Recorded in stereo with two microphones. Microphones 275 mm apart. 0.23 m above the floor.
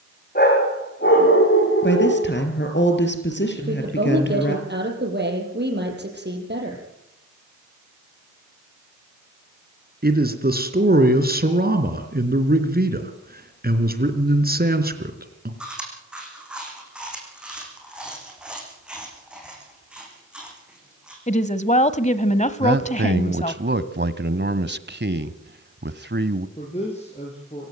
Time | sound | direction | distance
0.3 | a dog barking | 35° left (ahead or behind) | 6 m
1.8 | a woman speaking | 40° left (ahead or behind) | 5 m
3.6 | a woman speaking | 40° right (ahead or behind) | 6.5 m
10.0 | a man speaking | 35° right (ahead or behind) | 3.5 m
15.6 | chewing | 5° right (ahead or behind) | 5.5 m
21.3 | a woman speaking | 25° left (ahead or behind) | 1.1 m
22.6 | a man speaking | 40° right (ahead or behind) | 1.3 m
26.6 | a man speaking | 20° left (ahead or behind) | 4.5 m